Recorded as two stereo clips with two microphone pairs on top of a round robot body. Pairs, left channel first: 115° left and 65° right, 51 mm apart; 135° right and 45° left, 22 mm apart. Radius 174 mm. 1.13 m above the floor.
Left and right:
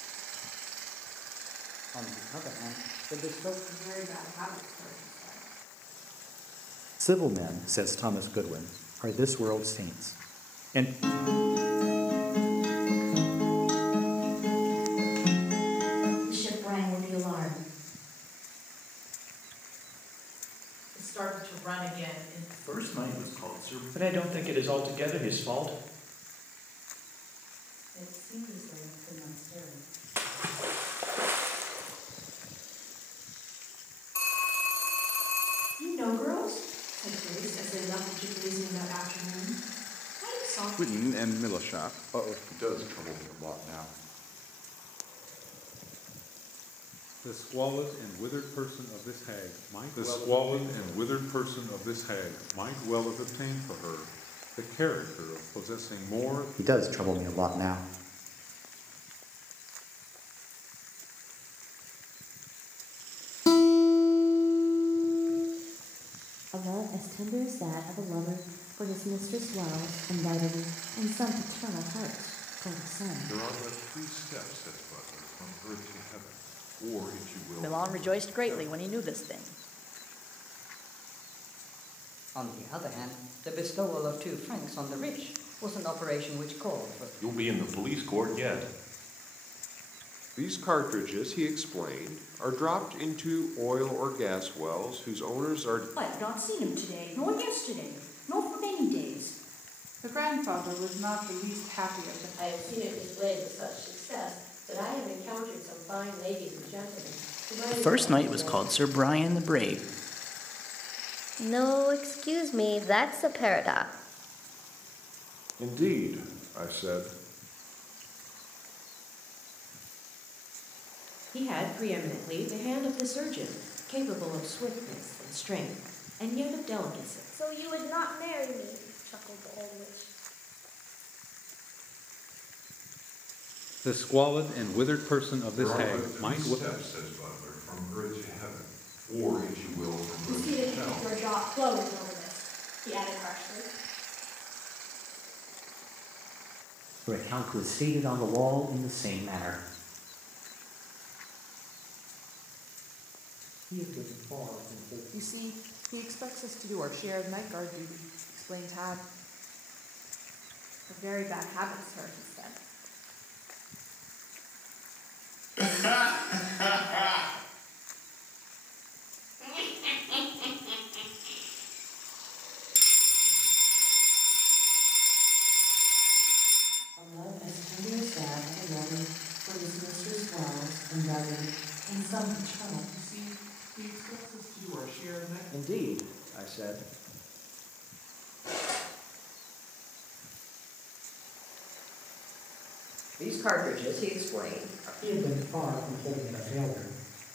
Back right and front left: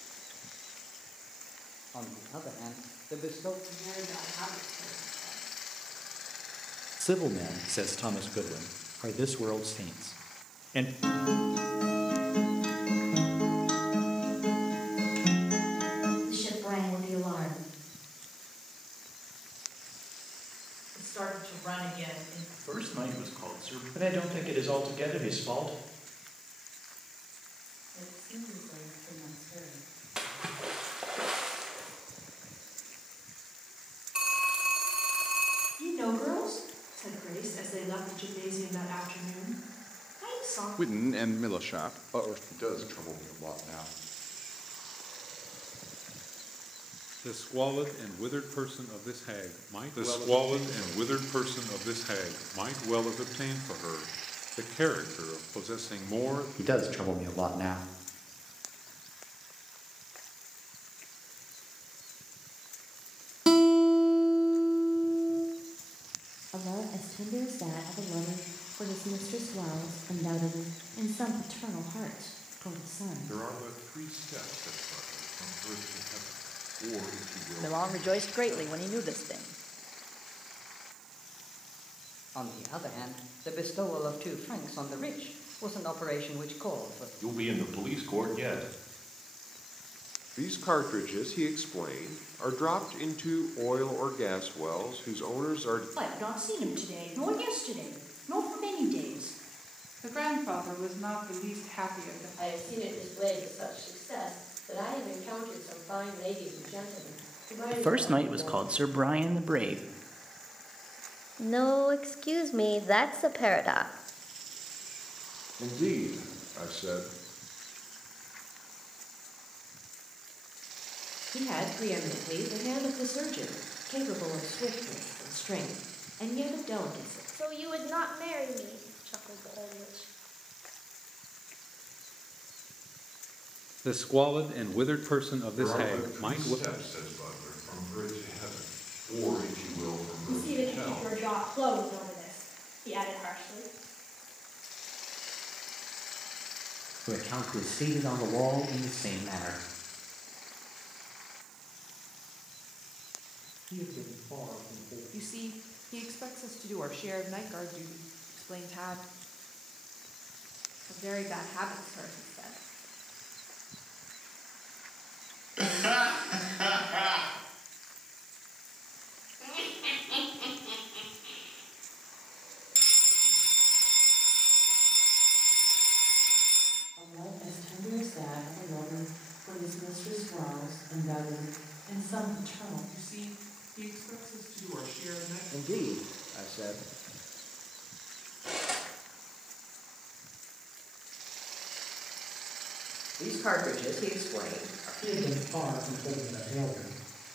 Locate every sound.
1.9 s a man speaking: 140° right, 1.0 m
3.6 s a woman speaking: 150° right, 3.5 m
7.0 s a man speaking: 45° right, 0.6 m
11.0 s a guitar: 175° right, 1.5 m
16.3 s a woman speaking: 135° right, 5 m
20.9 s a woman speaking: 155° right, 5 m
22.5 s a man speaking: 80° left, 2.0 m
23.9 s a man speaking: 5° right, 1.8 m
27.9 s a woman speaking: 135° right, 5 m
30.2 s a splash: 20° right, 0.9 m
34.1 s a phone ringing: 90° left, 1.6 m
35.8 s a woman speaking: straight behind, 4 m
40.8 s a man speaking: 145° left, 0.6 m
42.5 s a man speaking: 125° right, 1.3 m
47.2 s a man speaking: 135° left, 0.5 m
50.0 s a man speaking: 120° left, 0.8 m
56.6 s a man speaking: 55° right, 0.6 m
63.5 s a guitar: 100° left, 1.4 m
66.5 s a woman speaking: 70° right, 1.0 m
73.3 s a man speaking: 50° left, 1.5 m
77.6 s a man speaking: 170° right, 0.6 m
82.3 s a man speaking: 145° right, 1.1 m
87.2 s a man speaking: straight ahead, 1.5 m
90.4 s a man speaking: 140° right, 0.6 m
96.0 s a woman speaking: 65° left, 1.9 m
100.0 s a woman speaking: 40° right, 1.7 m
102.4 s a woman speaking: 130° right, 4.5 m
107.7 s a man speaking: 30° left, 0.5 m
111.4 s a woman speaking: 165° right, 0.7 m
115.6 s a man speaking: 15° right, 0.9 m
121.3 s a woman speaking: 150° right, 1.7 m
127.3 s a woman speaking: 75° left, 1.3 m
133.8 s a man speaking: 75° left, 0.6 m
135.6 s a man speaking: 155° right, 4 m
140.3 s a woman speaking: 155° right, 4 m
147.1 s a man speaking: 95° right, 0.6 m
153.7 s a man speaking: 70° right, 1.4 m
155.1 s a woman speaking: 55° right, 0.8 m
160.9 s a woman speaking: 95° right, 1.2 m
165.6 s laughter: 65° left, 3 m
169.4 s laughter: 130° right, 4.5 m
172.8 s a fire alarm: 145° right, 1.2 m
177.0 s a woman speaking: 115° right, 3.5 m
182.9 s a woman speaking: 175° left, 4 m
185.5 s a man speaking: 155° right, 0.8 m
188.4 s cutlery clinking: 115° left, 1.9 m
193.2 s a man speaking: 125° right, 2.5 m
195.0 s a man speaking: 120° right, 4.5 m